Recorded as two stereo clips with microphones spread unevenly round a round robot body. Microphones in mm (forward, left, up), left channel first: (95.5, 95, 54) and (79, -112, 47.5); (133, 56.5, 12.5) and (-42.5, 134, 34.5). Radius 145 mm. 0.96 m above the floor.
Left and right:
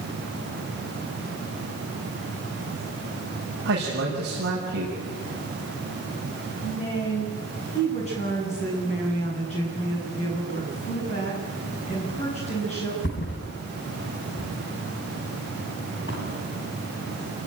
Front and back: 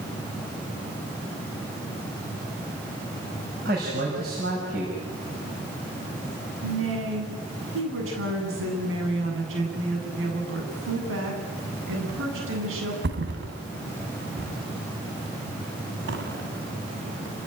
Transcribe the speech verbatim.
I should like to slap you. Nay, he returns and Mariana gently at the over, flew back and perched in the shelter.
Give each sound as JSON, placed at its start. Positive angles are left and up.
{"t": 3.6, "sound": "a man speaking", "azimuth_deg": -145, "distance_m": 5.5}
{"t": 6.6, "sound": "a woman speaking", "azimuth_deg": 150, "distance_m": 8.0}
{"t": 13.0, "sound": "a thud", "azimuth_deg": 135, "distance_m": 3.0}